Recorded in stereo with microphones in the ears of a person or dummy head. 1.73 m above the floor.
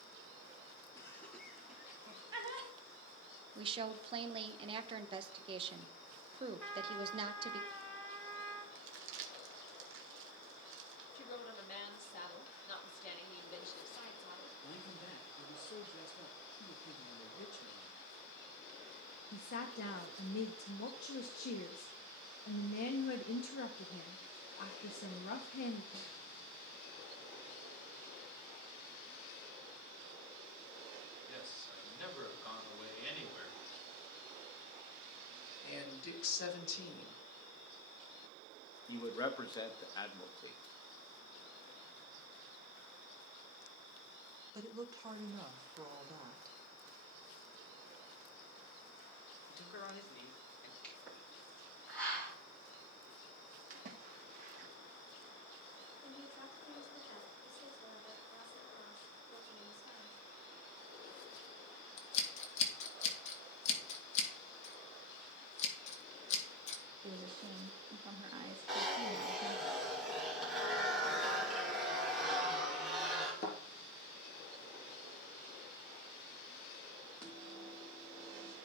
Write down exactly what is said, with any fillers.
We showed plainly, and after investigation, proved that he was not to be... She rode on a man's saddle, notwithstanding the invention of side saddle. And even that, it was so dressed up, he was thinking of a rich man. He sat down amid tumultuous cheers, and the man who had interrupted him, after some rough hand... Yes, I'd never have gone away anywhere. And Dick seventeen. He would represent the Admiralty. But it looked hard enough for all that. He took her on his knee and kissed her. When he dropped clear to the bed, he said to her that cross at cross, looking in the sky. There was a shame from her eyes.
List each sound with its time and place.
0.9 s laughter: 20° left (ahead or behind), 3 m; by 2.7 s 35° right (ahead or behind), 3.5 m
3.5 s a woman speaking: 30° right (ahead or behind), 0.8 m
6.6 s a trumpet: 5° left (ahead or behind), 1.1 m
8.8 s crumpling: 75° right (ahead or behind), 1.4 m
11.2 s a woman speaking: 50° left (ahead or behind), 2.5 m
14.6 s a man speaking: 55° left (ahead or behind), 1.3 m
19.3 s a woman speaking: 60° left (ahead or behind), 0.8 m
25.9 s a snare drum: 15° left (ahead or behind), 5.5 m
31.3 s a man speaking: 10° left (ahead or behind), 5 m
35.6 s a man speaking: 60° left (ahead or behind), 3 m
38.9 s a man speaking: 25° left (ahead or behind), 0.8 m
44.5 s a woman speaking: 20° right (ahead or behind), 1.1 m
49.5 s a man speaking: 65° left (ahead or behind), 1.8 m
50.8 s a pop: 5° left (ahead or behind), 3.5 m
53.7 s a splash: 50° right (ahead or behind), 1.4 m
56.0 s a woman speaking: 45° left (ahead or behind), 4 m
62.0 s scissors: 40° left (ahead or behind), 1.6 m
67.0 s a woman speaking: 25° right (ahead or behind), 0.6 m
68.7 s a zipper: centre (ahead or behind), 3 m
73.4 s a thud: 50° left (ahead or behind), 4 m
77.2 s a microwave: 5° left (ahead or behind), 2.5 m